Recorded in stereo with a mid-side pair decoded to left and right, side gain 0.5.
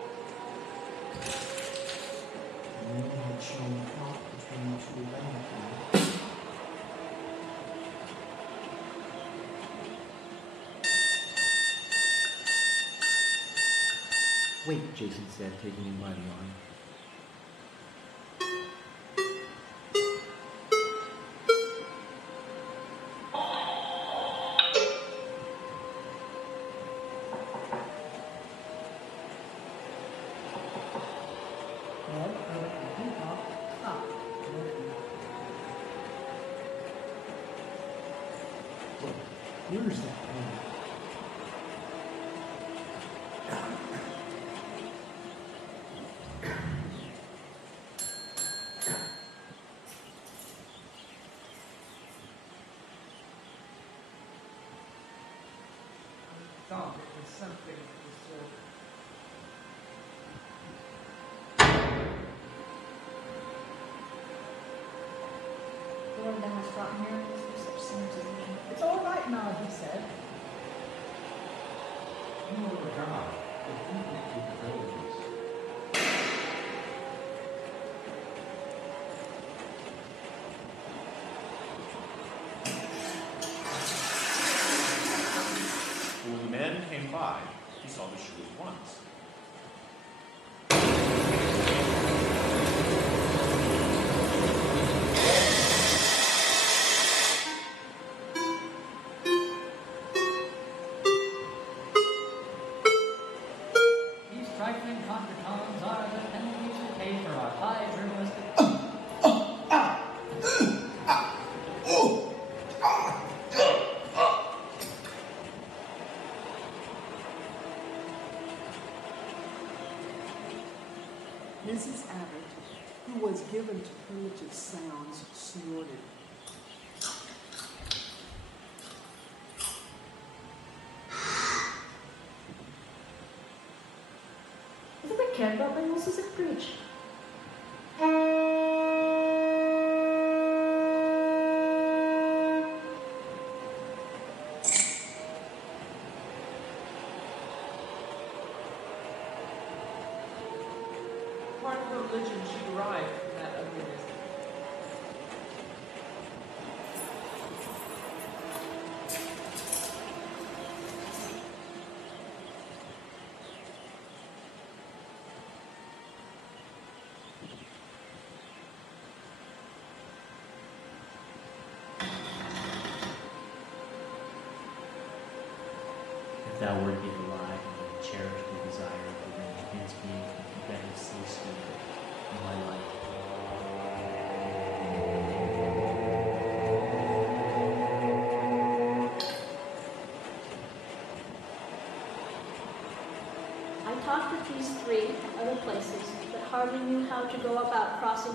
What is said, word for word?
Wait, Jason said, taking him by the arm. Where's that one? Thought it was something that was so the one that has brought here is such sensation. It's all right now, he said. You are a God, but you can keep abilities. When the man came by, he saw the shoe at once. Trifling contracons are the penalties we pay for our high journalistic. Oh, oh, ah, ah, oh, ah, ah. Missus Abbott, who was given to primitive sounds, snorted. Kenda by Moses and Preach. Part of her religion she derived from that ugliness. Thou wert be alive, and cherish the desire of the wind against me, and that is so sweet in my life. I talked with these three and other places, but hardly knew how to go about crossing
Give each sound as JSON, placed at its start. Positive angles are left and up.
{"t": 1.1, "sound": "crumpling", "azimuth_deg": -50, "distance_m": 0.7}
{"t": 2.8, "sound": "a man speaking", "azimuth_deg": 70, "distance_m": 0.6}
{"t": 5.9, "sound": "a snare drum", "azimuth_deg": -35, "distance_m": 0.7}
{"t": 10.8, "sound": "an alarm clock", "azimuth_deg": 5, "distance_m": 0.7}
{"t": 14.6, "sound": "a man speaking", "azimuth_deg": 0, "distance_m": 0.5}
{"t": 18.4, "sound": "a ringtone", "azimuth_deg": 0, "distance_m": 0.5}
{"t": 23.3, "sound": "a baby crying", "azimuth_deg": -30, "distance_m": 0.9}
{"t": 24.8, "sound": "a cowbell", "azimuth_deg": -65, "distance_m": 0.7}
{"t": 27.3, "sound": "knocking", "azimuth_deg": -15, "distance_m": 1.0}
{"t": 32.1, "sound": "a man speaking", "azimuth_deg": 40, "distance_m": 0.6}
{"t": 39.0, "sound": "a man speaking", "azimuth_deg": 45, "distance_m": 0.6}
{"t": 43.5, "sound": "a cough", "azimuth_deg": -30, "distance_m": 0.9}
{"t": 48.0, "sound": "a buzzer", "azimuth_deg": -55, "distance_m": 0.7}
{"t": 49.9, "sound": "keys jangling", "azimuth_deg": -65, "distance_m": 0.7}
{"t": 56.3, "sound": "a woman speaking", "azimuth_deg": -55, "distance_m": 0.8}
{"t": 61.6, "sound": "a door slam", "azimuth_deg": -5, "distance_m": 0.9}
{"t": 66.2, "sound": "a woman speaking", "azimuth_deg": -25, "distance_m": 0.9}
{"t": 68.7, "sound": "a woman speaking", "azimuth_deg": 25, "distance_m": 0.6}
{"t": 72.5, "sound": "a man speaking", "azimuth_deg": -70, "distance_m": 0.9}
{"t": 75.9, "sound": "an explosion", "azimuth_deg": 20, "distance_m": 0.6}
{"t": 82.7, "sound": "a toilet flushing", "azimuth_deg": 10, "distance_m": 0.7}
{"t": 86.2, "sound": "a man speaking", "azimuth_deg": 0, "distance_m": 0.7}
{"t": 90.7, "sound": "frying", "azimuth_deg": -20, "distance_m": 0.8}
{"t": 95.1, "sound": "a drill", "azimuth_deg": -60, "distance_m": 0.5}
{"t": 97.5, "sound": "a ringtone", "azimuth_deg": -10, "distance_m": 0.8}
{"t": 104.3, "sound": "a man speaking", "azimuth_deg": -15, "distance_m": 1.0}
{"t": 108.6, "sound": "a shout", "azimuth_deg": -15, "distance_m": 1.0}
{"t": 114.8, "sound": "scissors", "azimuth_deg": -30, "distance_m": 0.9}
{"t": 121.6, "sound": "a woman speaking", "azimuth_deg": -25, "distance_m": 0.6}
{"t": 126.5, "sound": "chewing", "azimuth_deg": 35, "distance_m": 0.6}
{"t": 129.9, "sound": "breathing", "azimuth_deg": -35, "distance_m": 0.9}
{"t": 135.0, "sound": "a woman speaking", "azimuth_deg": 60, "distance_m": 0.5}
{"t": 138.0, "sound": "a flute", "azimuth_deg": -15, "distance_m": 1.0}
{"t": 144.6, "sound": "a crack", "azimuth_deg": -70, "distance_m": 0.6}
{"t": 151.6, "sound": "a woman speaking", "azimuth_deg": -5, "distance_m": 0.7}
{"t": 156.8, "sound": "keys jangling", "azimuth_deg": 0, "distance_m": 0.6}
{"t": 159.1, "sound": "keys jangling", "azimuth_deg": 50, "distance_m": 0.6}
{"t": 172.0, "sound": "a cupboard door", "azimuth_deg": -70, "distance_m": 0.5}
{"t": 176.4, "sound": "a man speaking", "azimuth_deg": 45, "distance_m": 0.6}
{"t": 183.0, "sound": "singing", "azimuth_deg": -25, "distance_m": 0.9}
{"t": 189.2, "sound": "a splash", "azimuth_deg": -10, "distance_m": 0.9}
{"t": 193.8, "sound": "a woman speaking", "azimuth_deg": -20, "distance_m": 0.7}